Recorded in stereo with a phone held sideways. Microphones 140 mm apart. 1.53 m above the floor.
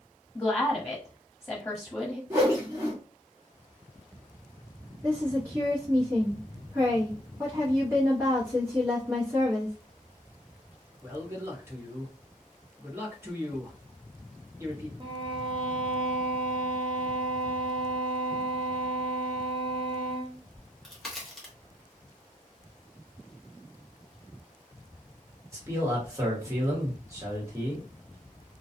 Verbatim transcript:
Glad of it, said Hurstwood. This is a curious meeting. Pray, what have you been about since you left my service? Well, good luck to you. Good luck to you, he repeated. Spiel up, Sir Phelim, shouted he.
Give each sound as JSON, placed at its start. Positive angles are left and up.
{"t": 0.3, "sound": "a woman speaking", "side_deg": 20, "distance_m": 0.8}
{"t": 2.3, "sound": "a whoosh", "side_deg": -20, "distance_m": 1.1}
{"t": 5.0, "sound": "a woman speaking", "side_deg": -20, "distance_m": 0.9}
{"t": 11.0, "sound": "a man speaking", "side_deg": -20, "distance_m": 1.0}
{"t": 15.0, "sound": "a violin", "side_deg": -35, "distance_m": 0.6}
{"t": 20.5, "sound": "a crack", "side_deg": 0, "distance_m": 0.9}
{"t": 25.5, "sound": "a man speaking", "side_deg": -20, "distance_m": 1.2}